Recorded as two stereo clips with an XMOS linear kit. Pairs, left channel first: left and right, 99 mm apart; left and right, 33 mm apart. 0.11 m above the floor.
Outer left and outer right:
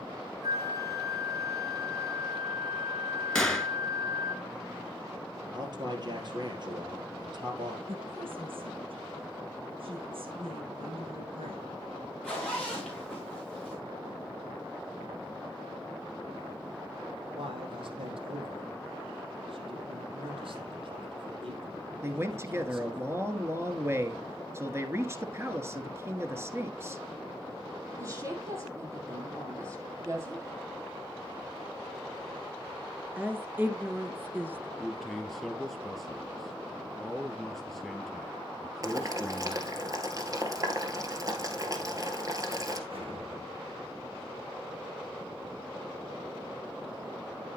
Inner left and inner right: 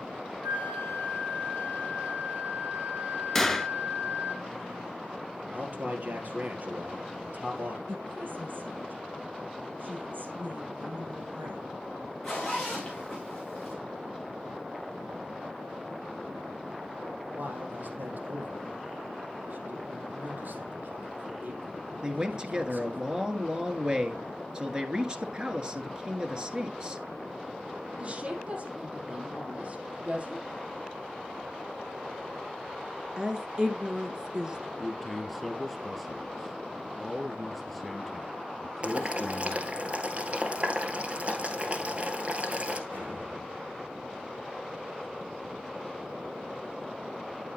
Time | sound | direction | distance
0.4 | a flute | 35° right (ahead or behind) | 3 m
3.4 | a gunshot | 5° left (ahead or behind) | 1.7 m
5.5 | a man speaking | 50° right (ahead or behind) | 2.5 m
7.9 | a woman speaking | 60° right (ahead or behind) | 8 m
12.2 | a zipper | 5° left (ahead or behind) | 4 m
17.3 | a man speaking | 65° right (ahead or behind) | 3.5 m
22.0 | a man speaking | 25° right (ahead or behind) | 1.4 m
28.0 | a woman speaking | 30° right (ahead or behind) | 4 m
33.2 | a woman speaking | 20° right (ahead or behind) | 1.5 m
34.8 | a man speaking | centre (ahead or behind) | 1.8 m
38.8 | boiling | 35° right (ahead or behind) | 1.7 m
42.9 | an explosion | 70° right (ahead or behind) | 7 m